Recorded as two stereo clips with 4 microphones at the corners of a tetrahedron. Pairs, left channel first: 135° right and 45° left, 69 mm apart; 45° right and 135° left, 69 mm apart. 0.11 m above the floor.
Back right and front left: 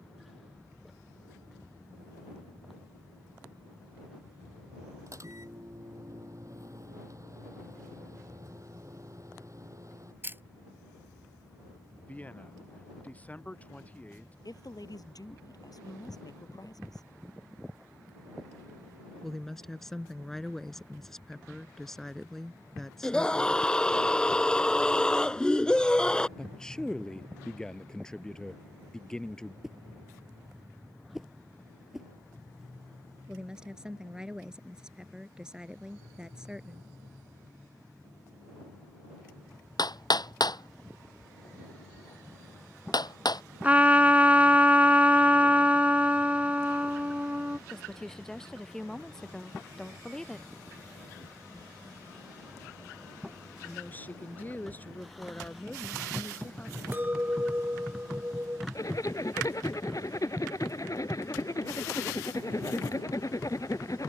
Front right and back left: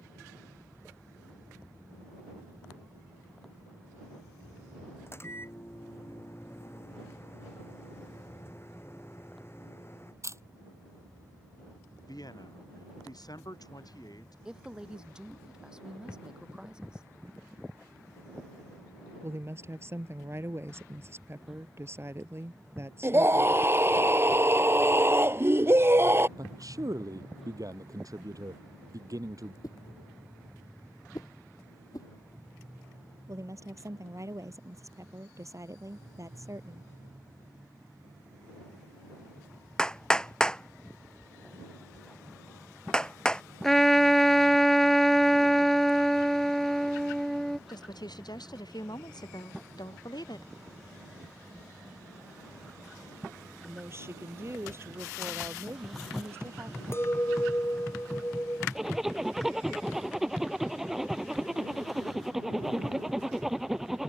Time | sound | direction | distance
5.1 | a microwave | 5° left | ?
10.2 | a camera shutter | 100° left | ?
12.1 | a man speaking | 65° right | ?
14.4 | a woman speaking | 150° right | ?
19.2 | a woman speaking | 140° left | ?
23.0 | a scream | 155° left | ?
26.4 | a man speaking | 145° left | ?
29.6 | a whoosh | 40° right | ?
33.3 | a woman speaking | 120° left | ?
39.8 | hammering | 125° right | ?
43.6 | a trumpet | 30° left | ?
47.7 | a woman speaking | 55° right | ?
53.6 | a woman speaking | 170° left | ?
56.9 | a clink | 10° right | ?
58.8 | a zipper | 140° right | ?